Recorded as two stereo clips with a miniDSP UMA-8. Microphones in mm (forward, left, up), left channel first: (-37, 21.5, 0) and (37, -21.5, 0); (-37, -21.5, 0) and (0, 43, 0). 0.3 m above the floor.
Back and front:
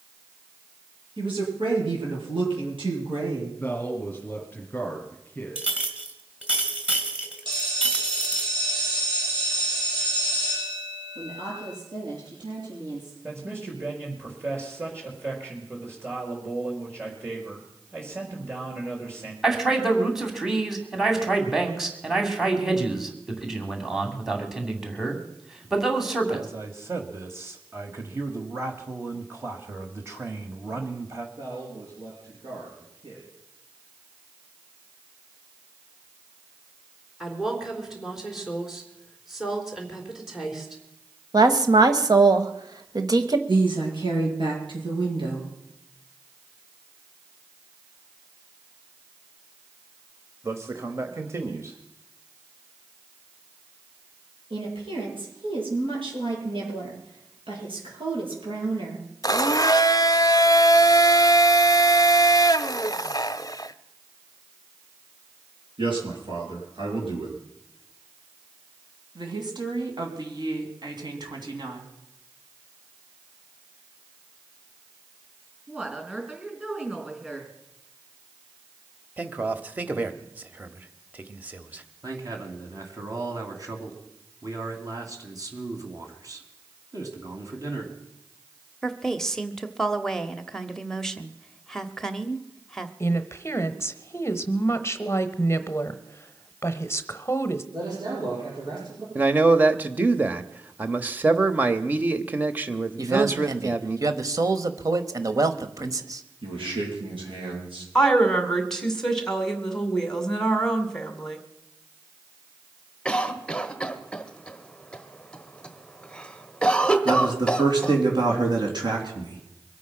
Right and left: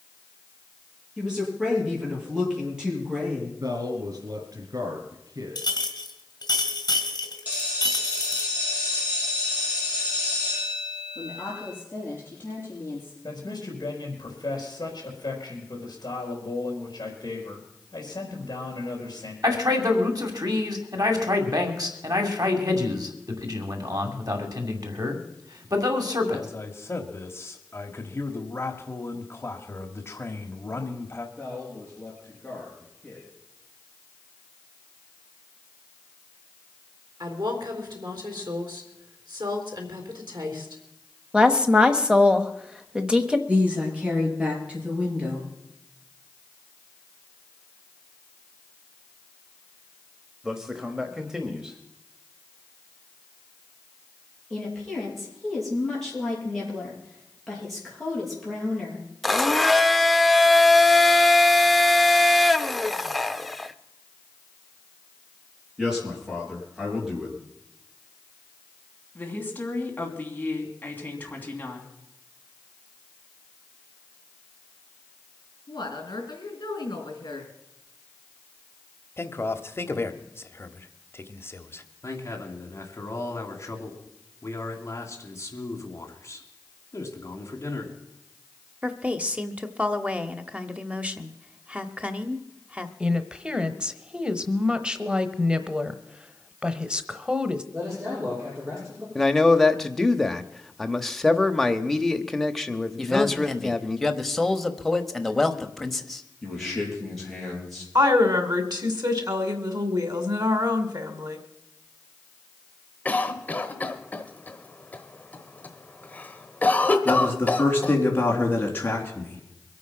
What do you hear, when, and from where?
1.2 s a woman speaking: 20° right, 7 m
3.6 s a man speaking: 85° left, 2.5 m
5.5 s a clink: 105° right, 2 m
7.5 s a bell: 10° right, 6.5 m
11.2 s a woman speaking: 55° right, 6.5 m
13.2 s a man speaking: 90° right, 4.5 m
19.4 s a man speaking: 55° left, 2.5 m
26.3 s a man speaking: 80° right, 1.3 m
31.4 s a man speaking: 45° right, 5 m
37.2 s a woman speaking: 55° left, 4 m
41.3 s a woman speaking: 15° right, 1.3 m
43.5 s a woman speaking: 10° right, 5.5 m
50.4 s a man speaking: 15° right, 1.2 m
54.5 s a woman speaking: 35° right, 7 m
59.2 s a blender: 150° left, 0.5 m
65.8 s a man speaking: 25° right, 6 m
69.2 s a woman speaking: 55° right, 3 m
75.7 s a woman speaking: 105° right, 4.5 m
79.2 s a man speaking: 90° right, 1.1 m
82.0 s a man speaking: 75° right, 3 m
88.8 s a woman speaking: 80° left, 0.9 m
93.0 s a woman speaking: 130° left, 1.0 m
97.7 s a man speaking: 5° left, 9 m
99.2 s a man speaking: 35° right, 0.9 m
103.0 s a man speaking: 35° right, 1.1 m
106.4 s a man speaking: 30° right, 7 m
108.0 s a woman speaking: 65° left, 2 m
113.0 s a cough: 150° right, 1.0 m
117.0 s a man speaking: 60° right, 3.5 m